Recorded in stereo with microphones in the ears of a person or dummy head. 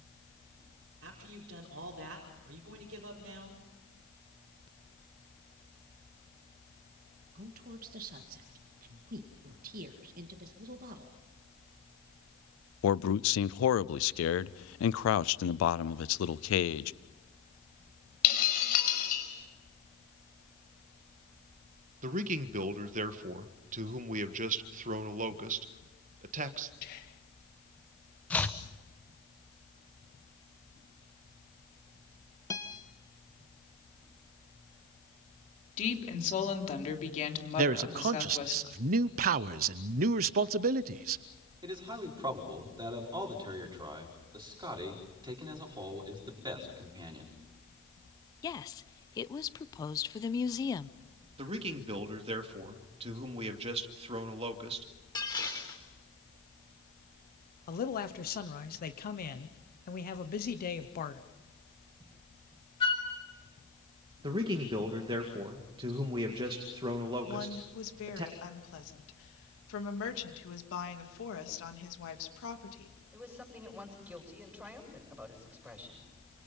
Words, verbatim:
After you've done all that, are you going to give up now? Go towards the sunset and weep your tears into this little bottle. Poor Brute seemed horribly scared and crouched in the bottom of its little cage. The rigging builder, therefore, to whom we have just thrown a locust, attacks. Deep and sullen thunder began to mutter. There is a consciousness of new powers and new responsibilities. It is highly probable that of all the terrier tribe, the Scotty, taken as a whole, is the best companion. Yes, it was proposed for the museum. The rigging builder, therefore, to whom we have just thrown a locust. A little after sunrise, they come in, and we have a busy day of barter. The rigging builder, therefore, to whom we have just thrown a locust. One was very unpleasant. From a merchant who was buying a forest on his wife's property. There was something at once guilty and triumphant about his expression.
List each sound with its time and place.
1.0 s a man speaking: 60° right (ahead or behind), 5 m
7.3 s a woman speaking: 50° right (ahead or behind), 2 m
12.8 s a man speaking: 75° left (ahead or behind), 0.7 m
18.2 s breaking glass: 50° left (ahead or behind), 5 m
22.0 s a man speaking: 40° right (ahead or behind), 1.5 m
26.8 s whispering: 55° left (ahead or behind), 2.5 m
28.3 s chopping: 10° left (ahead or behind), 1.0 m
32.5 s a guitar: 20° left (ahead or behind), 1.7 m
35.8 s a woman speaking: 40° left (ahead or behind), 3.5 m
37.6 s a man speaking: 45° right (ahead or behind), 0.7 m
41.6 s a man speaking: 25° right (ahead or behind), 4.5 m
48.4 s a woman speaking: 20° left (ahead or behind), 0.8 m
51.4 s a man speaking: 30° right (ahead or behind), 2.5 m
55.1 s dishes clattering: 20° left (ahead or behind), 3.5 m
57.7 s a man speaking: 50° left (ahead or behind), 1.2 m
62.8 s a flute: 30° left (ahead or behind), 5.5 m
64.2 s a man speaking: 25° right (ahead or behind), 2 m
67.3 s a woman speaking: 80° left, 3 m
73.1 s a woman speaking: 5° right (ahead or behind), 7.5 m